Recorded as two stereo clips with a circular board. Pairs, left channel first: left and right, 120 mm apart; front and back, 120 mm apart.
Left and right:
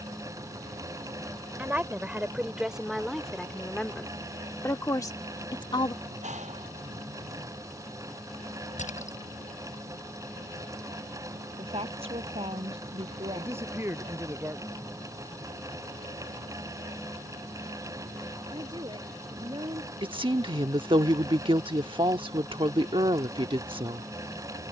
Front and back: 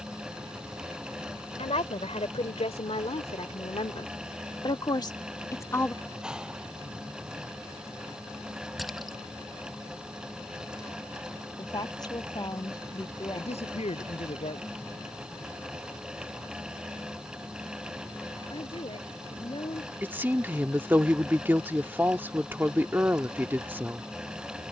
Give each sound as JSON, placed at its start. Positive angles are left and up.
{"t": 1.6, "sound": "a woman speaking", "azimuth_deg": -15}
{"t": 6.0, "sound": "a clap", "azimuth_deg": -95}
{"t": 8.8, "sound": "a splash", "azimuth_deg": 90}
{"t": 11.6, "sound": "a woman speaking", "azimuth_deg": -55}
{"t": 13.3, "sound": "a man speaking", "azimuth_deg": -20}
{"t": 18.5, "sound": "a woman speaking", "azimuth_deg": -40}
{"t": 20.0, "sound": "a woman speaking", "azimuth_deg": -110}